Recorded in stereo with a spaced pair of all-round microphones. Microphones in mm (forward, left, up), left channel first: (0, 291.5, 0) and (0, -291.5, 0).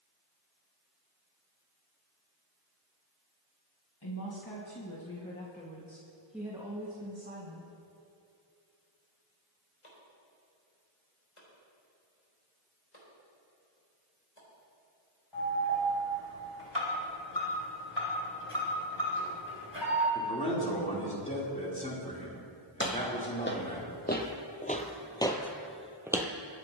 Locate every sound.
4.0 s a woman speaking: 40° left (ahead or behind), 1.9 m; by 7.7 s 25° right (ahead or behind), 2 m
9.8 s chopping: 55° left (ahead or behind), 4 m
15.3 s an alarm: 40° left (ahead or behind), 4 m
20.1 s a man speaking: 10° left (ahead or behind), 3.5 m
22.8 s footsteps: 20° left (ahead or behind), 2 m; by 26.2 s 5° right (ahead or behind), 1.2 m